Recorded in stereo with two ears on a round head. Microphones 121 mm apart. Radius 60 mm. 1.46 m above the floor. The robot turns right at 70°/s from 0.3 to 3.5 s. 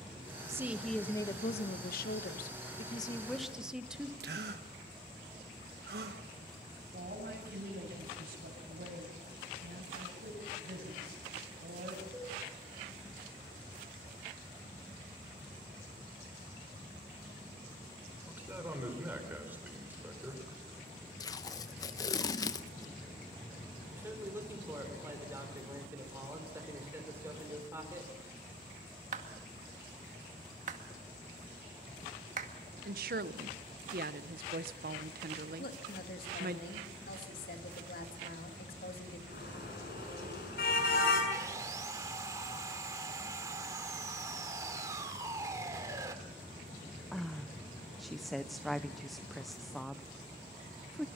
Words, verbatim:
See, he has made a bosom of his shoulders, because he wished to see two. All my humiliation is swept away, and business, or... What's that on his neck, asked the inspector? Certainly looking for it, replied the doctor, glancing at Paul and stuffing his stethoscope into his pocket. And surely, he added, his voice falling tenderly. Look, mother's family, Elsie said with a glad smile, exposing the... Ah, she said, striving to suppress a sob.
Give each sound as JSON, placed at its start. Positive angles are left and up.
{"t": 0.5, "sound": "a woman speaking", "azimuth_deg": -25, "distance_m": 1.1}
{"t": 4.2, "sound": "a gasp", "side_deg": -85, "distance_m": 1.4}
{"t": 6.9, "sound": "a woman speaking", "side_deg": -80, "distance_m": 7.5}
{"t": 12.1, "sound": "a cowbell", "side_deg": -10, "distance_m": 10.0}
{"t": 18.3, "sound": "a man speaking", "side_deg": -15, "distance_m": 4.5}
{"t": 21.2, "sound": "tape being pulled", "side_deg": 25, "distance_m": 0.7}
{"t": 23.9, "sound": "a man speaking", "side_deg": -20, "distance_m": 4.0}
{"t": 29.1, "sound": "a clap", "side_deg": -60, "distance_m": 2.0}
{"t": 32.9, "sound": "a woman speaking", "side_deg": -70, "distance_m": 1.0}
{"t": 35.6, "sound": "a woman speaking", "side_deg": 75, "distance_m": 2.5}
{"t": 39.3, "sound": "a car horn", "side_deg": 75, "distance_m": 6.5}
{"t": 41.3, "sound": "sawing", "side_deg": -25, "distance_m": 1.6}
{"t": 47.1, "sound": "a woman speaking", "side_deg": 0, "distance_m": 0.6}